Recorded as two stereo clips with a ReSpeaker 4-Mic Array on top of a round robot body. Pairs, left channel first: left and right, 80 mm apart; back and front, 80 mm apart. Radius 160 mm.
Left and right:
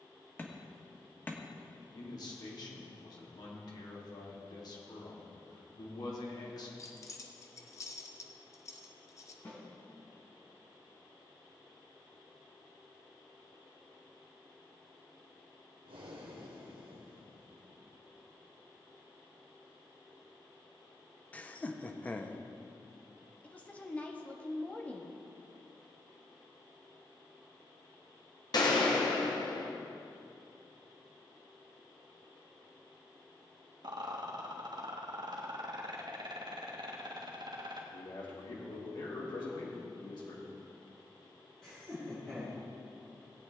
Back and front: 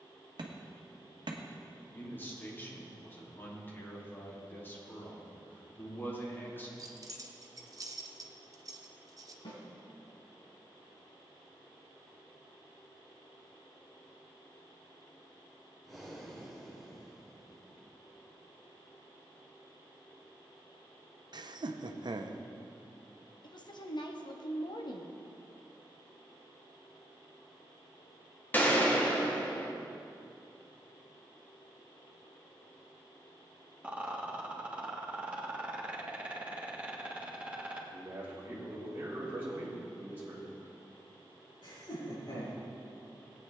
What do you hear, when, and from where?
0.4 s hammering: 20° left, 1.3 m
1.9 s a man speaking: 120° left, 2.5 m
6.8 s keys jangling: 40° left, 1.1 m
9.4 s a snare drum: 155° left, 2.5 m
15.8 s breathing: 90° right, 1.4 m
21.3 s laughter: 20° left, 1.0 m
23.4 s a woman speaking: 165° left, 1.3 m
28.5 s a gunshot: 115° left, 2 m
33.8 s a rattle: 75° right, 1.8 m
37.9 s a man speaking: 65° left, 2.5 m
41.6 s laughter: 170° left, 4 m